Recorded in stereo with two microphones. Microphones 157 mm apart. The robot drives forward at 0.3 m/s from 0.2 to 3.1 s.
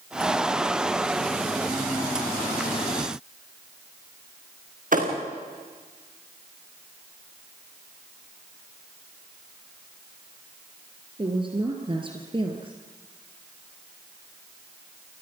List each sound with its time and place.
4.9 s a thud: 60° right (ahead or behind), 6.5 m
11.2 s a woman speaking: 35° right (ahead or behind), 3 m